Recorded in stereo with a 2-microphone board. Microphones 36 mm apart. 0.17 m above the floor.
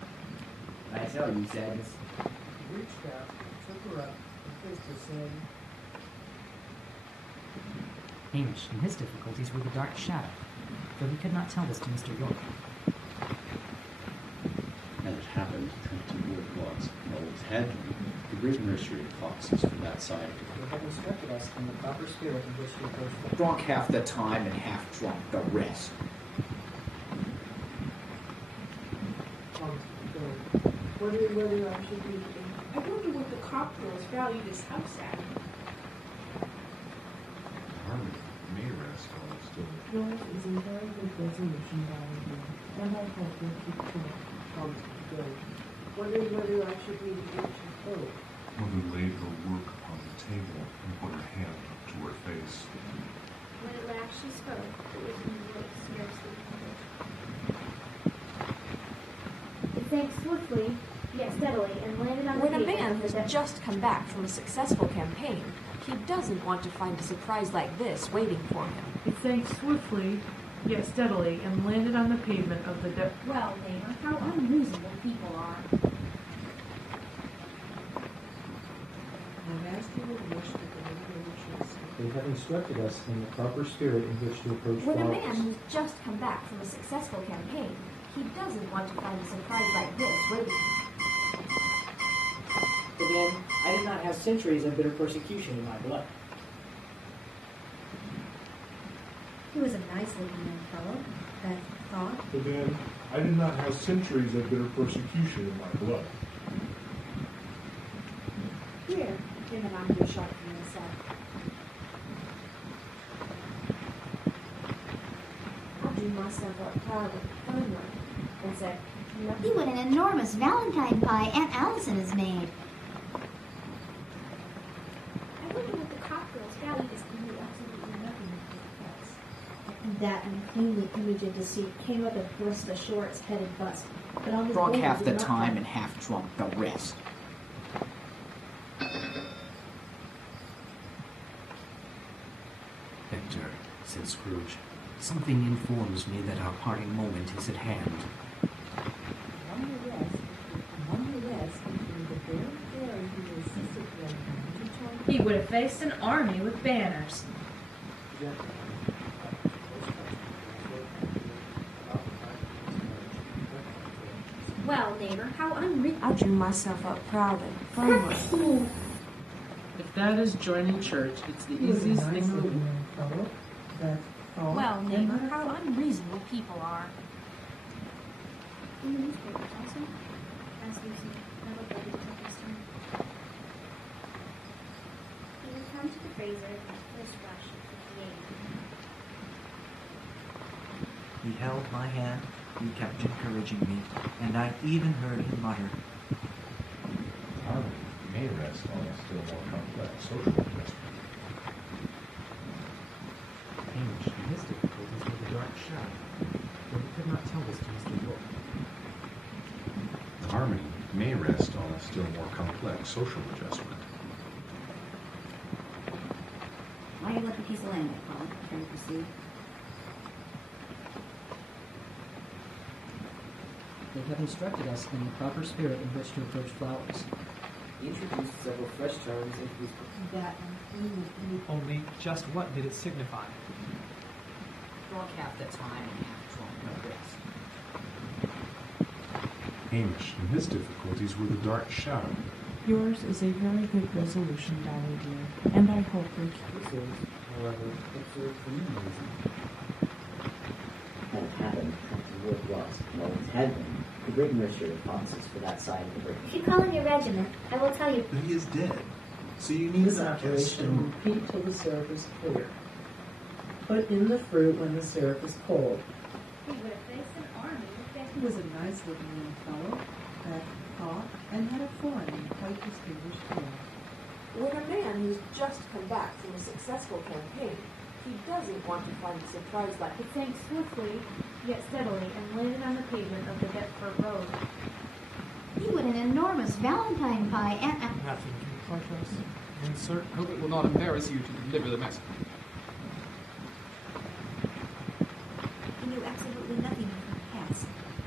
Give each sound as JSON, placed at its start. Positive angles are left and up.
{"t": 0.9, "sound": "a man speaking", "side_deg": -50, "distance_m": 2.5}
{"t": 2.6, "sound": "a man speaking", "side_deg": -70, "distance_m": 5.5}
{"t": 8.3, "sound": "a man speaking", "side_deg": 5, "distance_m": 1.2}
{"t": 15.0, "sound": "a man speaking", "side_deg": 5, "distance_m": 3.0}
{"t": 20.6, "sound": "a man speaking", "side_deg": -70, "distance_m": 5.0}
{"t": 23.4, "sound": "a man speaking", "side_deg": 5, "distance_m": 3.0}
{"t": 29.6, "sound": "a woman speaking", "side_deg": -70, "distance_m": 5.5}
{"t": 32.7, "sound": "a woman speaking", "side_deg": -40, "distance_m": 3.0}
{"t": 37.7, "sound": "a man speaking", "side_deg": -30, "distance_m": 2.5}
{"t": 39.9, "sound": "a woman speaking", "side_deg": -75, "distance_m": 5.0}
{"t": 44.5, "sound": "a woman speaking", "side_deg": -65, "distance_m": 3.0}
{"t": 48.6, "sound": "a man speaking", "side_deg": 25, "distance_m": 1.8}
{"t": 53.6, "sound": "a woman speaking", "side_deg": -55, "distance_m": 2.5}
{"t": 59.8, "sound": "a woman speaking", "side_deg": -75, "distance_m": 4.5}
{"t": 62.3, "sound": "a woman speaking", "side_deg": -15, "distance_m": 1.1}
{"t": 69.0, "sound": "a woman speaking", "side_deg": -50, "distance_m": 1.8}
{"t": 73.2, "sound": "a woman speaking", "side_deg": -75, "distance_m": 6.5}
{"t": 79.4, "sound": "a woman speaking", "side_deg": -60, "distance_m": 4.0}
{"t": 82.0, "sound": "a man speaking", "side_deg": -60, "distance_m": 3.0}
{"t": 84.8, "sound": "a woman speaking", "side_deg": 30, "distance_m": 1.6}
{"t": 89.5, "sound": "an alarm clock", "side_deg": -85, "distance_m": 6.5}
{"t": 93.0, "sound": "a man speaking", "side_deg": -55, "distance_m": 3.5}
{"t": 99.5, "sound": "a woman speaking", "side_deg": 25, "distance_m": 1.7}
{"t": 102.3, "sound": "a man speaking", "side_deg": -65, "distance_m": 4.0}
{"t": 108.9, "sound": "a woman speaking", "side_deg": -65, "distance_m": 4.5}
{"t": 115.8, "sound": "a woman speaking", "side_deg": -60, "distance_m": 4.5}
{"t": 119.4, "sound": "a woman speaking", "side_deg": 10, "distance_m": 1.4}
{"t": 125.4, "sound": "a woman speaking", "side_deg": -65, "distance_m": 3.0}
{"t": 127.1, "sound": "a woman speaking", "side_deg": -60, "distance_m": 3.5}
{"t": 129.8, "sound": "a woman speaking", "side_deg": -65, "distance_m": 3.5}
{"t": 134.5, "sound": "a man speaking", "side_deg": 10, "distance_m": 1.1}
{"t": 138.8, "sound": "a bell", "side_deg": 5, "distance_m": 1.0}
{"t": 143.1, "sound": "a man speaking", "side_deg": 5, "distance_m": 1.4}
{"t": 149.3, "sound": "a woman speaking", "side_deg": -75, "distance_m": 6.5}
{"t": 150.7, "sound": "a woman speaking", "side_deg": -75, "distance_m": 4.5}
{"t": 155.1, "sound": "a woman speaking", "side_deg": -10, "distance_m": 3.0}
{"t": 158.1, "sound": "a man speaking", "side_deg": -75, "distance_m": 7.0}
{"t": 164.6, "sound": "a woman speaking", "side_deg": 10, "distance_m": 3.0}
{"t": 166.0, "sound": "a woman speaking", "side_deg": 10, "distance_m": 1.1}
{"t": 167.7, "sound": "a child speaking", "side_deg": 50, "distance_m": 1.4}
{"t": 169.8, "sound": "a woman speaking", "side_deg": -40, "distance_m": 1.4}
{"t": 171.6, "sound": "a woman speaking", "side_deg": -75, "distance_m": 5.0}
{"t": 174.5, "sound": "a woman speaking", "side_deg": 10, "distance_m": 1.0}
{"t": 178.8, "sound": "a woman speaking", "side_deg": -60, "distance_m": 2.5}
{"t": 185.4, "sound": "a woman speaking", "side_deg": -65, "distance_m": 3.5}
{"t": 191.2, "sound": "a man speaking", "side_deg": 10, "distance_m": 1.7}
{"t": 197.3, "sound": "a man speaking", "side_deg": -35, "distance_m": 3.0}
{"t": 203.7, "sound": "a man speaking", "side_deg": -15, "distance_m": 1.7}
{"t": 210.2, "sound": "a man speaking", "side_deg": -10, "distance_m": 2.5}
{"t": 217.0, "sound": "a woman speaking", "side_deg": -65, "distance_m": 6.0}
{"t": 223.9, "sound": "a man speaking", "side_deg": -10, "distance_m": 1.5}
{"t": 227.8, "sound": "a man speaking", "side_deg": -75, "distance_m": 6.0}
{"t": 229.9, "sound": "a woman speaking", "side_deg": -75, "distance_m": 4.0}
{"t": 231.5, "sound": "a man speaking", "side_deg": 30, "distance_m": 1.4}
{"t": 234.9, "sound": "a man speaking", "side_deg": -30, "distance_m": 1.9}
{"t": 239.7, "sound": "a man speaking", "side_deg": -20, "distance_m": 1.3}
{"t": 242.7, "sound": "a woman speaking", "side_deg": -15, "distance_m": 1.0}
{"t": 246.5, "sound": "a man speaking", "side_deg": -65, "distance_m": 3.5}
{"t": 251.1, "sound": "a man speaking", "side_deg": -75, "distance_m": 6.5}
{"t": 256.2, "sound": "a woman speaking", "side_deg": -60, "distance_m": 3.0}
{"t": 258.1, "sound": "a man speaking", "side_deg": -30, "distance_m": 1.7}
{"t": 259.8, "sound": "a woman speaking", "side_deg": -65, "distance_m": 4.5}
{"t": 266.5, "sound": "a woman speaking", "side_deg": -60, "distance_m": 3.0}
{"t": 268.1, "sound": "a woman speaking", "side_deg": -65, "distance_m": 4.5}
{"t": 274.3, "sound": "a woman speaking", "side_deg": -75, "distance_m": 5.0}
{"t": 280.0, "sound": "a woman speaking", "side_deg": -75, "distance_m": 5.5}
{"t": 285.6, "sound": "a woman speaking", "side_deg": 20, "distance_m": 1.9}
{"t": 288.0, "sound": "a man speaking", "side_deg": -20, "distance_m": 1.1}
{"t": 290.1, "sound": "a man speaking", "side_deg": 25, "distance_m": 1.2}
{"t": 295.8, "sound": "a woman speaking", "side_deg": -45, "distance_m": 1.9}